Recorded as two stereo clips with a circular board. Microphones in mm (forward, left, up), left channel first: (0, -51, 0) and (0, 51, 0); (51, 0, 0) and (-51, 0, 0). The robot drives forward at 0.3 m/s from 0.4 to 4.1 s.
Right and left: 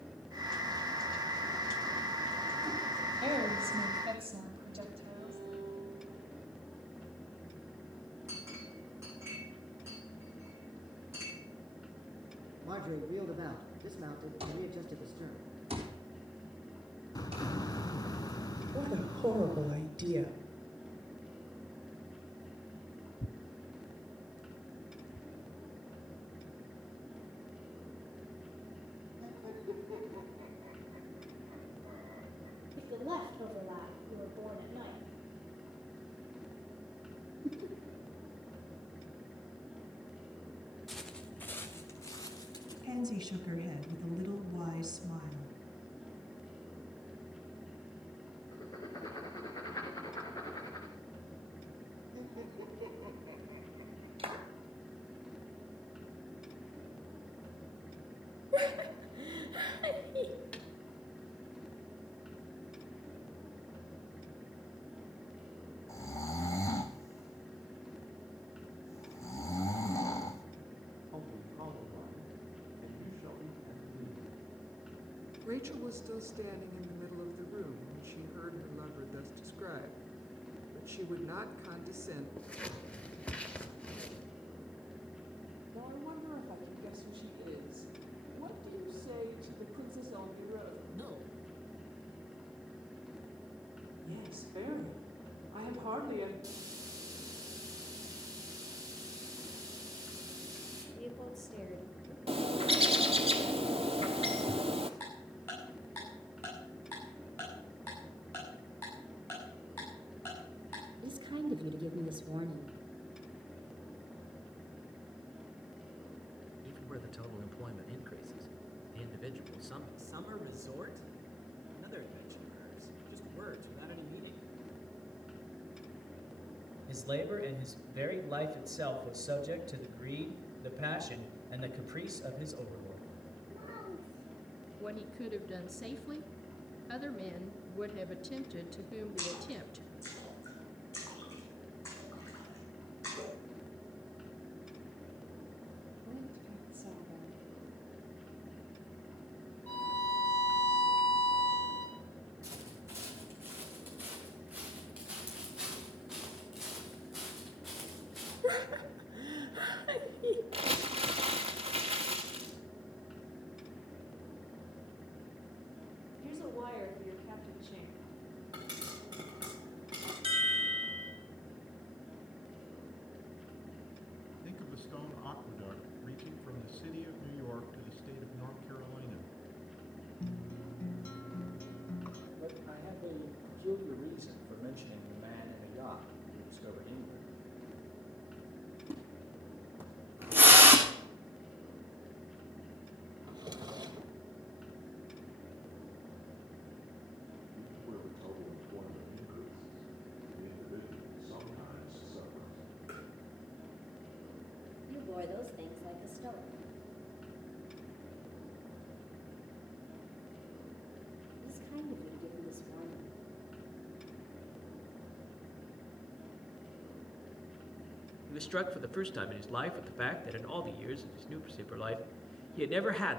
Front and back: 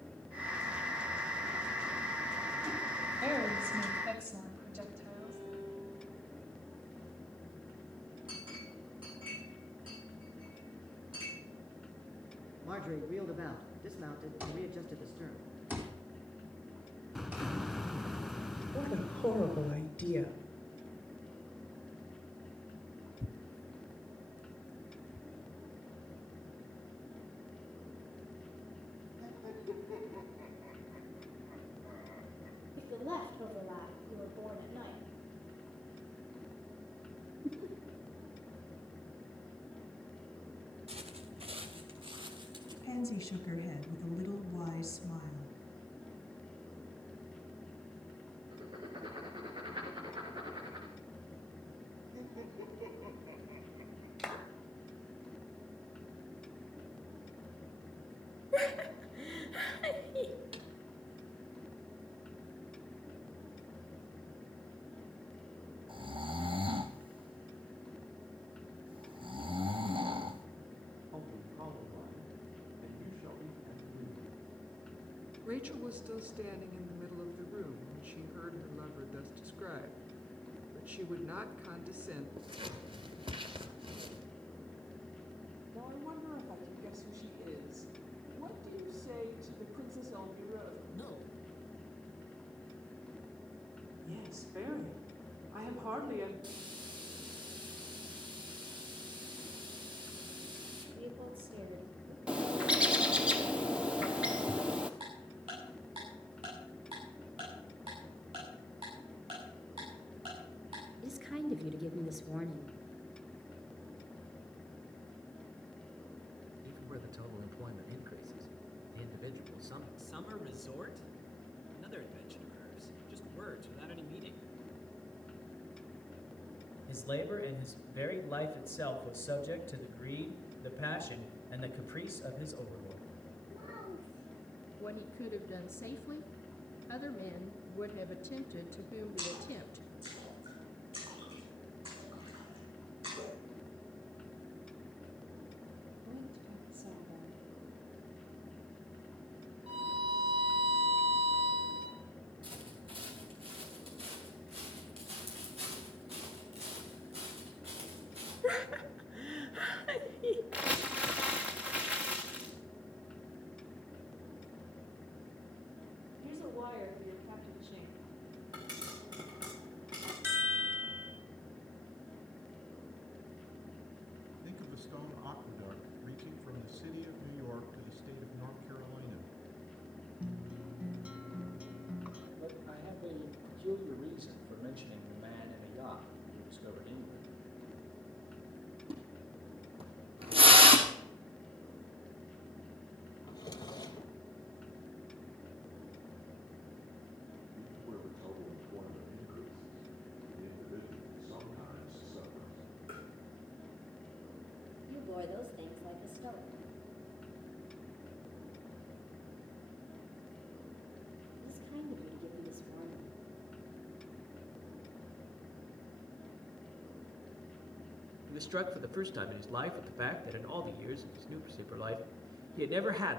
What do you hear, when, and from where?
3.2 s a woman speaking: 115° left, 6 m
5.1 s a violin: 175° right, 6 m
8.3 s a clink: 150° left, 7.5 m
12.6 s a man speaking: 105° left, 1.6 m
14.4 s an alarm clock: 105° left, 3.5 m
17.1 s an explosion: 95° right, 0.7 m
18.7 s a woman speaking: 70° left, 2.5 m
23.2 s tearing paper: 130° right, 1.1 m
29.2 s laughter: 120° left, 5 m
32.8 s a woman speaking: 135° left, 3.5 m
37.4 s laughter: 130° left, 2.5 m
40.9 s footsteps: straight behind, 1.9 m; by 42.7 s 140° right, 3.5 m
42.8 s a woman speaking: 55° left, 2.5 m
48.5 s writing: 145° right, 3.5 m
52.1 s laughter: 130° left, 3.5 m
54.2 s a clap: 90° left, 3 m
58.5 s laughter: 85° left, 2.5 m
60.5 s a snare drum: 170° right, 1.4 m
65.9 s snoring: 150° right, 1.7 m
71.1 s a man speaking: 150° left, 8 m
75.5 s a woman speaking: 120° left, 1.8 m
82.4 s scissors: 165° right, 1.7 m
85.7 s a woman speaking: 125° left, 5 m
90.9 s a man speaking: 35° left, 1.5 m
94.0 s a woman speaking: 120° left, 6 m
96.4 s frying: 140° left, 4.5 m
101.0 s a woman speaking: 175° right, 3.5 m
102.3 s a bird: 100° left, 1.4 m
105.0 s ticking: 155° right, 9.5 m
111.0 s a woman speaking: 95° left, 1.9 m
116.6 s a man speaking: straight behind, 1.6 m
120.0 s a man speaking: 85° left, 1.8 m
126.9 s a man speaking: 60° left, 2.5 m
133.5 s a child speaking: 140° left, 5.5 m
134.8 s a woman speaking: 5° right, 1.2 m
139.2 s a splash: 150° right, 7.5 m
146.1 s a woman speaking: 160° left, 4 m
149.7 s a violin: 155° right, 8 m
152.4 s footsteps: 150° left, 5.5 m; by 158.3 s straight behind, 9.5 m
158.4 s laughter: 100° left, 1.5 m
160.5 s crumpling: 105° left, 2.5 m
166.2 s a woman speaking: straight behind, 4.5 m
168.5 s a pop: 135° left, 5.5 m
170.2 s a chime: 115° left, 4.5 m
174.4 s a man speaking: 155° right, 1.8 m
180.2 s a guitar: 135° right, 1.5 m
182.4 s a man speaking: 150° left, 4.5 m
188.9 s a splash: 160° left, 2.5 m
193.3 s a drawer: 45° left, 1.3 m
197.6 s a man speaking: 135° left, 5 m
202.9 s tapping: 150° left, 5.5 m
204.9 s a woman speaking: 155° left, 3.5 m
211.4 s a woman speaking: 155° left, 3.5 m
218.3 s a man speaking: 170° right, 1.3 m